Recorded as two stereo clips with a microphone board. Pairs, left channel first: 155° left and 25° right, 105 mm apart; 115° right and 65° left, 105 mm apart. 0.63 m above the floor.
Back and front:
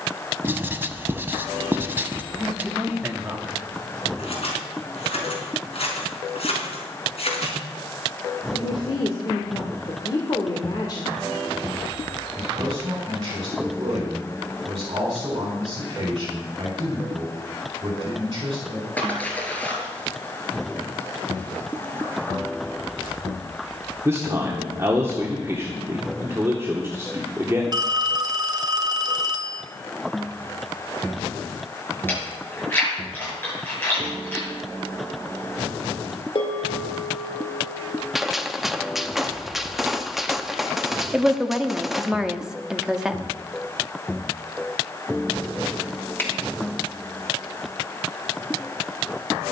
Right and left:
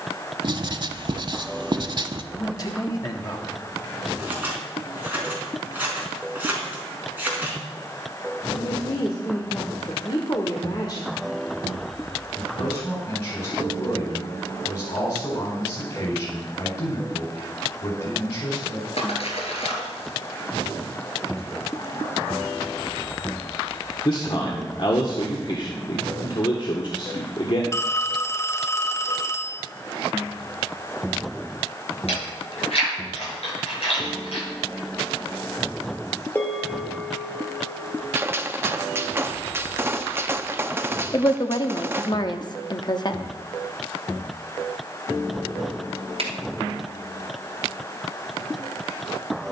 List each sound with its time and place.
0.4 s writing: 40° left, 0.7 m
2.3 s a man speaking: 85° right, 1.4 m
4.2 s scissors: 140° left, 4 m
8.5 s a woman speaking: 160° right, 1.6 m
12.4 s a man speaking: 75° right, 4 m
19.0 s a splash: 130° right, 2.5 m
24.1 s a man speaking: 80° right, 1.5 m
27.7 s a phone ringing: 55° right, 0.7 m
32.1 s chewing: 135° right, 7.5 m
36.4 s a bell: straight behind, 2.5 m
38.1 s a gunshot: 60° left, 0.7 m
41.1 s a woman speaking: 105° right, 0.8 m
46.2 s a finger snap: 90° left, 3 m